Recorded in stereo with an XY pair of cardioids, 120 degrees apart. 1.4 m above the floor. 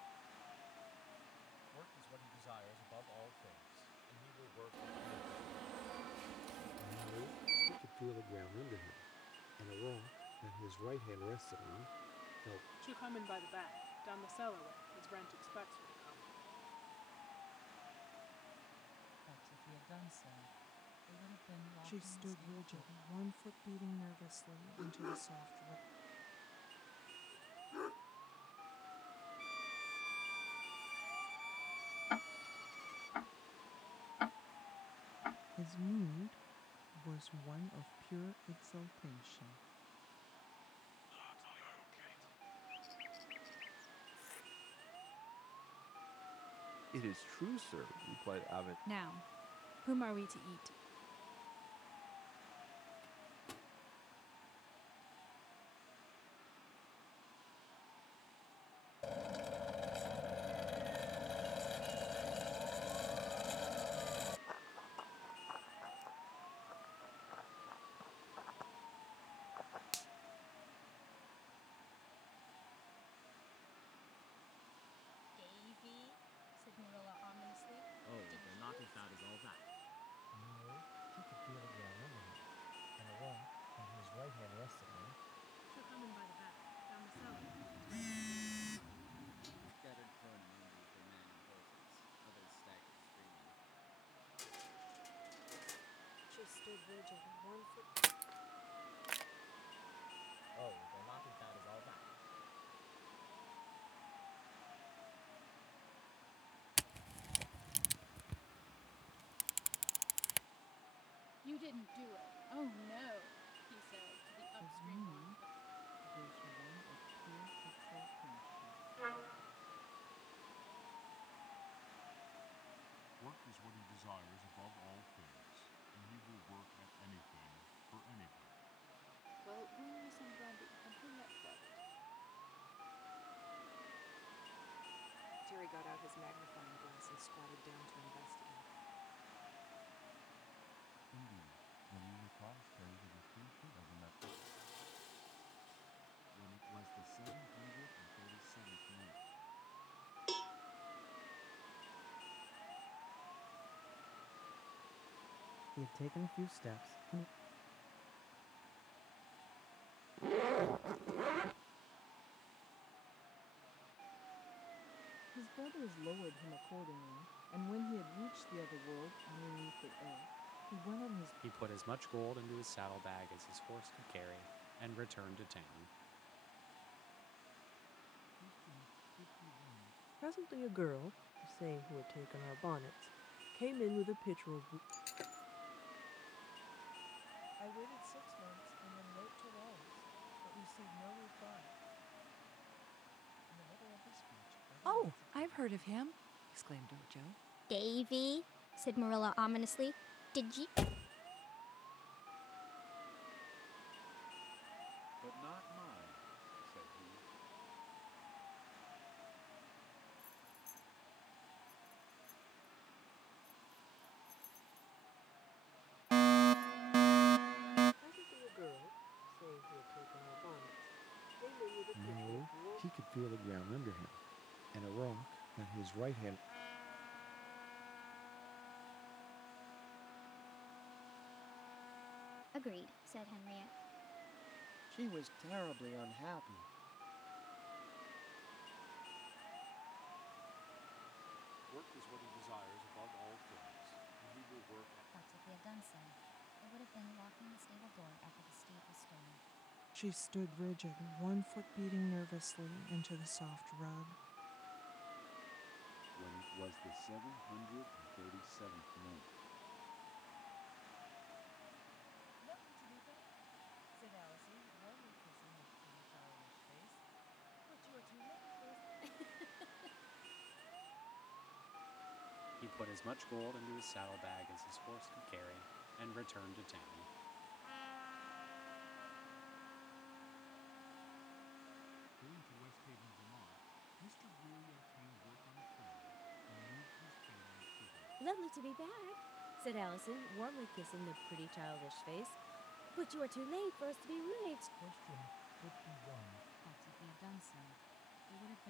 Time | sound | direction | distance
1.7 | a man speaking | 50° left | ?
4.7 | an alarm | 65° right | ?
6.8 | a man speaking | 40° left | ?
12.8 | a woman speaking | 30° left | ?
19.3 | a woman speaking | 55° left | ?
21.8 | a woman speaking | 30° left | ?
24.8 | a dog barking | 35° left | ?
29.4 | a violin | 5° right | ?
32.1 | ticking | 55° left | ?
35.6 | a woman speaking | 20° left | ?
41.1 | whispering | 60° left | ?
42.7 | a bird | 70° left | ?
44.2 | tearing paper | 45° left | ?
46.9 | a man speaking | 50° right | ?
48.9 | a woman speaking | 20° right | ?
53.0 | a microwave | 15° left | ?
59.0 | a drill | 30° left | ?
64.5 | running footsteps | 30° left | ?
69.9 | a finger snap | 10° right | ?
75.4 | a woman speaking | 35° left | ?
78.0 | a man speaking | 45° left | ?
80.3 | a man speaking | 15° left | ?
85.7 | a woman speaking | 60° left | ?
87.2 | a phone buzzing | 15° left | ?
89.8 | a man speaking | 65° left | ?
94.4 | a cupboard door | 30° left | ?
96.3 | a woman speaking | 45° left | ?
98.0 | crushing | 45° right | ?
100.5 | a man speaking | 70° left | ?
106.8 | a camera shutter | 15° right | ?
111.4 | a woman speaking | 15° left | ?
114.6 | a woman speaking | 50° right | ?
119.0 | a trumpet | 20° right | ?
123.2 | a man speaking | 35° left | ?
129.4 | a woman speaking | 5° right | ?
135.5 | a woman speaking | 45° left | ?
141.1 | a man speaking | 65° left | ?
144.2 | sawing | 60° left | ?
146.3 | a man speaking | 50° left | ?
150.3 | a cowbell | 25° right | ?
155.8 | a man speaking | 25° left | ?
160.2 | a zipper | 55° right | ?
165.3 | a woman speaking | 35° left | ?
171.4 | a man speaking | 65° right | ?
178.4 | a man speaking | 55° left | ?
180.2 | a woman speaking | 40° left | ?
184.9 | breaking glass | 65° left | ?
187.6 | a woman speaking | 45° left | ?
193.5 | a man speaking | 45° left | ?
194.8 | a woman speaking | 55° right | ?
197.7 | a woman speaking | 30° left | ?
200.8 | a door slam | 35° left | ?
205.2 | a man speaking | 40° right | ?
210.2 | keys jangling | 60° left | ?
216.1 | a fire alarm | 55° right | ?
218.0 | a woman speaking | 50° left | ?
221.9 | a man speaking | 35° right | ?
226.5 | a trumpet | 45° left | ?
232.5 | a woman speaking | 5° left | ?
234.9 | a man speaking | 10° right | ?
241.7 | a man speaking | 20° right | ?
245.1 | a woman speaking | 35° left | ?
249.9 | a woman speaking | 5° right | ?
256.2 | a man speaking | 30° left | ?
262.4 | a woman speaking | 55° left | ?
269.0 | a giggle | 40° left | ?
272.6 | a man speaking | 5° left | ?
277.6 | a trumpet | 35° left | ?
282.2 | a man speaking | 50° left | ?
288.2 | a woman speaking | 25° right | ?
294.8 | a man speaking | 40° left | ?
296.6 | a woman speaking | 50° left | ?